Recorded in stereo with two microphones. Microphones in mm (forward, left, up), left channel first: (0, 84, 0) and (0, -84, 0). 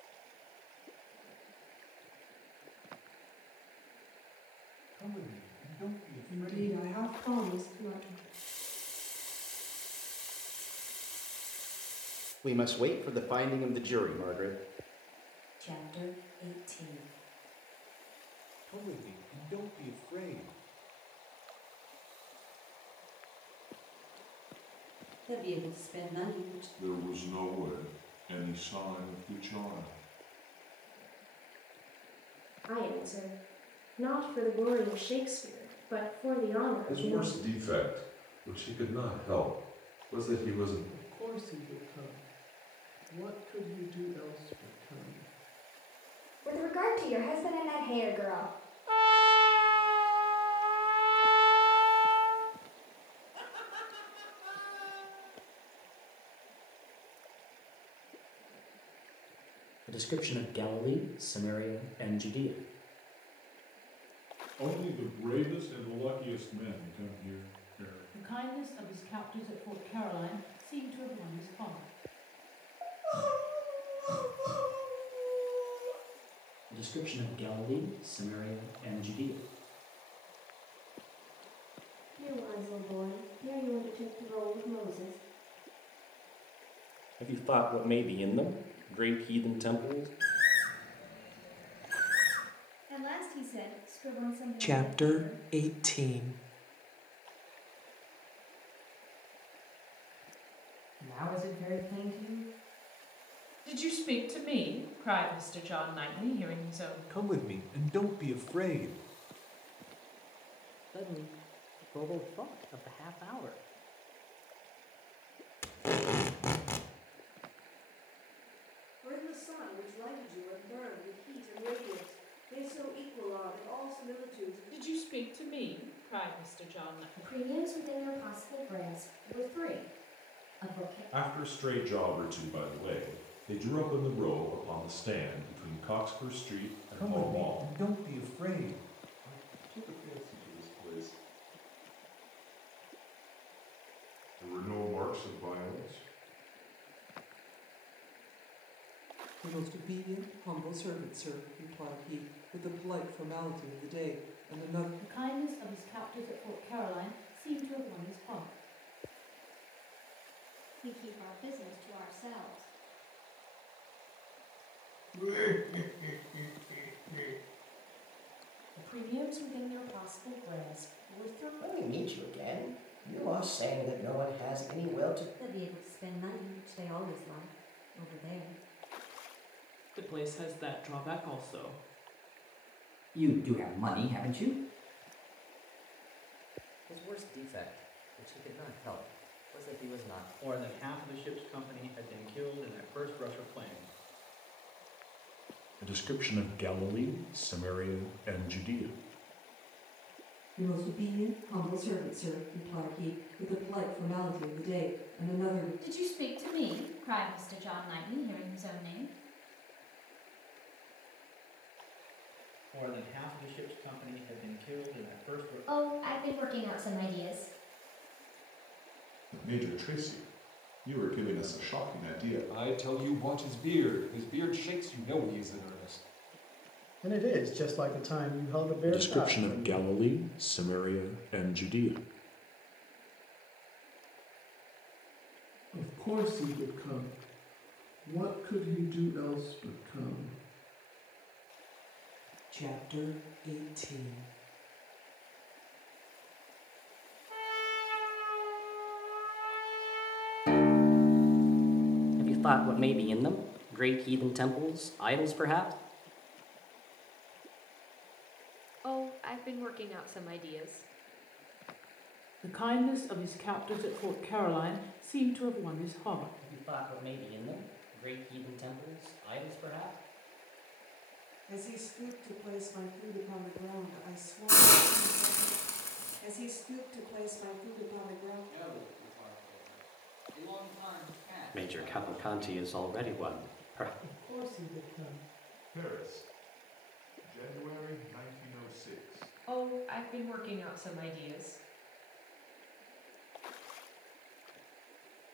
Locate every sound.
5.0 s a man speaking: 5° left (ahead or behind), 3 m
6.3 s a woman speaking: 30° left (ahead or behind), 2.5 m
8.3 s a running tap: 5° left (ahead or behind), 1.1 m
12.4 s a man speaking: 30° right (ahead or behind), 1.1 m
15.6 s a woman speaking: 20° left (ahead or behind), 3 m
18.7 s a man speaking: 55° left (ahead or behind), 1.2 m
25.3 s a woman speaking: 50° right (ahead or behind), 2.0 m
26.8 s a man speaking: 40° right (ahead or behind), 2.5 m
32.7 s a woman speaking: 10° right (ahead or behind), 5.5 m
36.9 s a man speaking: 10° right (ahead or behind), 6 m
40.9 s a woman speaking: 5° right (ahead or behind), 1.7 m
46.5 s a woman speaking: 15° left (ahead or behind), 1.8 m
48.9 s a trumpet: 35° right (ahead or behind), 0.5 m
53.3 s laughter: 40° right (ahead or behind), 2.5 m
59.9 s a man speaking: 25° left (ahead or behind), 1.2 m
64.6 s a man speaking: 15° right (ahead or behind), 4.5 m
68.1 s a woman speaking: 5° left (ahead or behind), 3 m
72.8 s crying: 25° right (ahead or behind), 2.5 m
76.7 s a man speaking: 10° right (ahead or behind), 5 m
82.2 s a woman speaking: 20° right (ahead or behind), 5.5 m
87.2 s a man speaking: 50° left (ahead or behind), 1.0 m
90.2 s a bird: 85° left, 0.6 m
92.9 s a woman speaking: 60° right (ahead or behind), 2.5 m
94.6 s a woman speaking: 5° left (ahead or behind), 0.9 m
101.0 s a man speaking: 15° right (ahead or behind), 3.5 m
103.7 s a woman speaking: 5° right (ahead or behind), 2.5 m
107.1 s a man speaking: centre (ahead or behind), 1.1 m
110.9 s a man speaking: 10° left (ahead or behind), 0.8 m
115.6 s tape being pulled: 15° left (ahead or behind), 0.5 m
119.0 s a woman speaking: centre (ahead or behind), 5.5 m
124.7 s a woman speaking: 40° left (ahead or behind), 1.6 m
127.2 s a woman speaking: 20° right (ahead or behind), 5 m
131.1 s a man speaking: 45° right (ahead or behind), 2 m
136.9 s a man speaking: 20° right (ahead or behind), 2.5 m
139.2 s a man speaking: 20° left (ahead or behind), 4.5 m
144.4 s a man speaking: 15° right (ahead or behind), 5 m
149.4 s a woman speaking: 30° right (ahead or behind), 1.9 m
155.0 s a woman speaking: 15° right (ahead or behind), 3.5 m
160.8 s a woman speaking: 40° right (ahead or behind), 3 m
165.1 s laughter: 30° left (ahead or behind), 4 m
168.8 s a woman speaking: 40° right (ahead or behind), 2.5 m
171.6 s a man speaking: 35° right (ahead or behind), 2.5 m
175.4 s a woman speaking: 20° right (ahead or behind), 1.6 m
180.0 s a woman speaking: 5° left (ahead or behind), 1.2 m
183.2 s a man speaking: 10° right (ahead or behind), 3 m
186.9 s a man speaking: 20° left (ahead or behind), 1.6 m
190.4 s a man speaking: 5° right (ahead or behind), 2.5 m
195.8 s a man speaking: 10° left (ahead or behind), 1.4 m
200.6 s a woman speaking: 20° left (ahead or behind), 4 m
205.8 s a woman speaking: 20° right (ahead or behind), 2.5 m
212.7 s a man speaking: 65° right (ahead or behind), 2.5 m
215.7 s a woman speaking: 35° right (ahead or behind), 2.5 m
219.3 s a man speaking: 50° right (ahead or behind), 3 m
222.5 s a man speaking: 35° left (ahead or behind), 1.9 m
227.0 s a man speaking: 5° left (ahead or behind), 1.7 m
228.9 s a man speaking: 35° left (ahead or behind), 0.8 m
235.7 s a woman speaking: 15° right (ahead or behind), 6 m
242.5 s a woman speaking: 35° right (ahead or behind), 3.5 m
247.3 s a trumpet: 50° right (ahead or behind), 2.5 m
250.5 s a guitar: 65° left (ahead or behind), 0.9 m
252.2 s a man speaking: 5° left (ahead or behind), 0.9 m
258.8 s a woman speaking: 10° right (ahead or behind), 0.8 m
262.4 s a woman speaking: 10° left (ahead or behind), 0.9 m
266.4 s a man speaking: 45° right (ahead or behind), 2.5 m
271.5 s a woman speaking: centre (ahead or behind), 5 m
274.5 s a hiss: 20° left (ahead or behind), 1.5 m
276.2 s a woman speaking: 75° right (ahead or behind), 2.5 m
278.5 s a man speaking: 50° right (ahead or behind), 3.5 m
281.5 s a man speaking: centre (ahead or behind), 1.1 m
284.0 s a woman speaking: 60° right (ahead or behind), 3 m
285.7 s a man speaking: 20° right (ahead or behind), 3.5 m
289.5 s a woman speaking: 10° right (ahead or behind), 3 m